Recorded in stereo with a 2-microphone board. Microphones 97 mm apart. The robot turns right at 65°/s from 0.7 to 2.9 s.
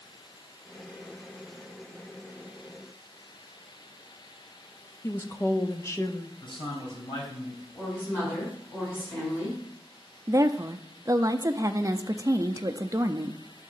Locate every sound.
5.0 s a woman speaking: 30° left (ahead or behind), 0.8 m
6.4 s a man speaking: 55° left (ahead or behind), 3 m
7.7 s a woman speaking: 20° left (ahead or behind), 6 m
10.3 s a woman speaking: 35° right (ahead or behind), 0.6 m